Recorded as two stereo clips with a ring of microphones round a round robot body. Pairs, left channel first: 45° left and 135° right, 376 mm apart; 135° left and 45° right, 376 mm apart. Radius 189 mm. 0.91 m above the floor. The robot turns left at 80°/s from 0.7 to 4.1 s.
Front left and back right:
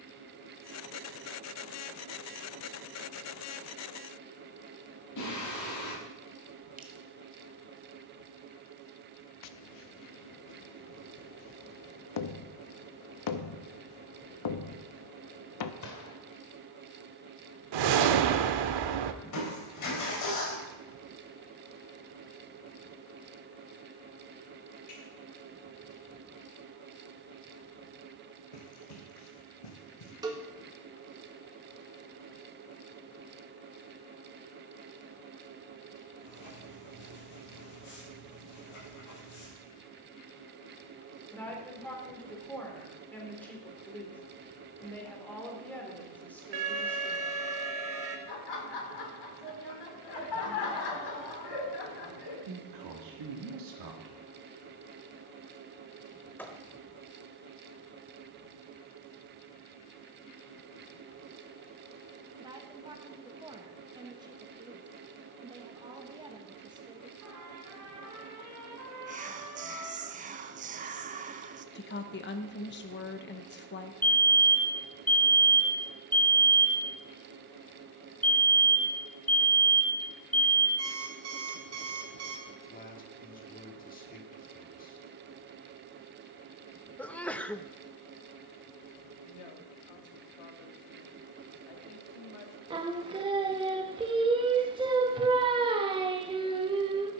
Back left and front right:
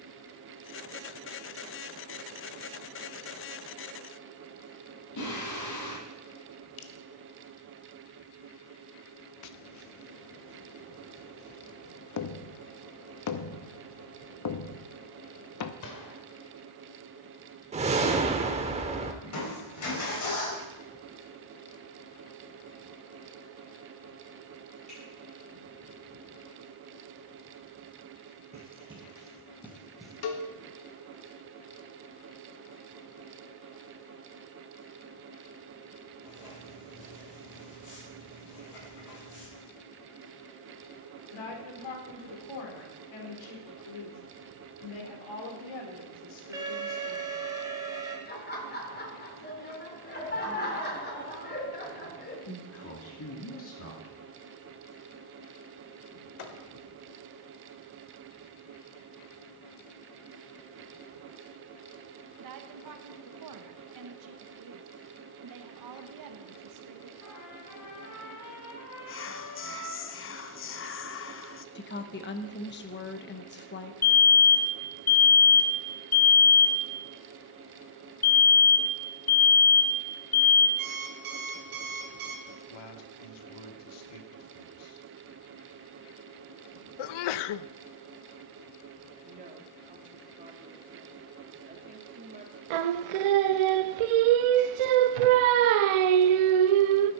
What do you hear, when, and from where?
5.2 s singing: 90° left, 6.5 m
6.8 s dripping: 155° left, 1.1 m
9.4 s tapping: 85° left, 0.8 m
15.8 s a gunshot: 95° left, 2.5 m
17.7 s a whoosh: 120° right, 0.9 m
19.2 s crushing: 85° left, 4.5 m
24.9 s a finger snap: 65° left, 8 m
28.5 s running footsteps: 30° left, 3.5 m; by 30.1 s 45° left, 3 m
30.2 s a cowbell: 145° left, 1.5 m
36.2 s writing: 90° left, 7 m
41.3 s a woman speaking: 130° left, 3.5 m
46.5 s an alarm: 125° right, 1.9 m
48.3 s laughter: 70° left, 3.5 m
52.5 s a man speaking: 170° right, 1.8 m
56.4 s a thud: 130° left, 1.3 m
62.4 s a woman speaking: 60° right, 1.0 m
67.2 s a trumpet: straight behind, 5 m
69.1 s whispering: 165° left, 0.7 m
71.8 s a woman speaking: 90° left, 0.9 m
74.0 s a fire alarm: 125° left, 1.2 m
80.8 s an alarm clock: 85° right, 3 m
82.5 s a man speaking: 115° left, 1.9 m
87.0 s a sneeze: 130° left, 0.6 m
89.2 s a woman speaking: 25° left, 2 m
92.7 s singing: 55° right, 0.6 m